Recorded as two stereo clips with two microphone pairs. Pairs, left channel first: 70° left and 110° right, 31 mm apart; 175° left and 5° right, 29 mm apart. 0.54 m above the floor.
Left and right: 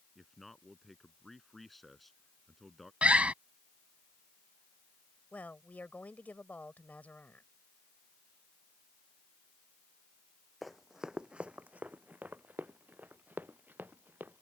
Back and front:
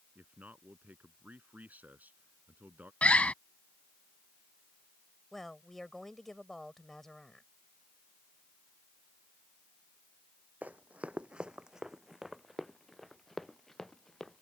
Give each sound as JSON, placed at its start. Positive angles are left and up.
{"t": 0.1, "sound": "a man speaking", "azimuth_deg": -15}
{"t": 3.0, "sound": "a bird", "azimuth_deg": -150}
{"t": 5.3, "sound": "a woman speaking", "azimuth_deg": 95}
{"t": 10.6, "sound": "running footsteps", "azimuth_deg": -20}